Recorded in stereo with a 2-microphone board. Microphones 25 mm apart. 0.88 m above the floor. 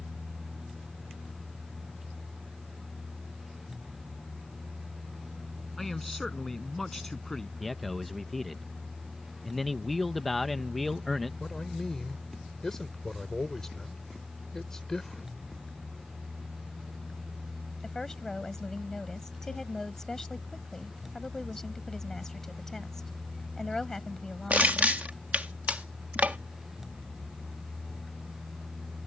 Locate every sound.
5.8 s a man speaking: 10° left (ahead or behind); by 7.5 s 20° left (ahead or behind)
7.6 s a man speaking: 5° left (ahead or behind)
11.4 s a man speaking: 20° left (ahead or behind)
17.8 s a woman speaking: 20° left (ahead or behind)
24.5 s crushing: 80° right